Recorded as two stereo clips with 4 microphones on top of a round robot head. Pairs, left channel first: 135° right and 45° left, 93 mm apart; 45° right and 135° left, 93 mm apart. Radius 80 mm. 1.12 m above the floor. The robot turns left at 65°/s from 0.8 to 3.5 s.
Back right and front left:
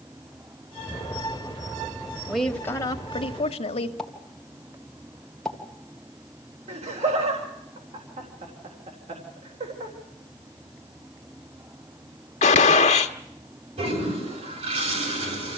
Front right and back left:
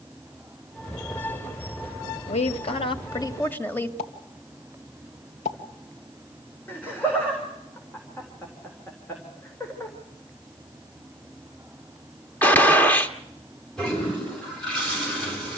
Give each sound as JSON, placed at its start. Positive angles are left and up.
{"t": 2.3, "sound": "a woman speaking", "azimuth_deg": -40, "distance_m": 1.5}
{"t": 4.0, "sound": "a pop", "azimuth_deg": -45, "distance_m": 2.0}
{"t": 6.7, "sound": "laughter", "azimuth_deg": 25, "distance_m": 3.5}
{"t": 12.4, "sound": "a gunshot", "azimuth_deg": -120, "distance_m": 1.4}
{"t": 13.8, "sound": "a toilet flushing", "azimuth_deg": 35, "distance_m": 8.0}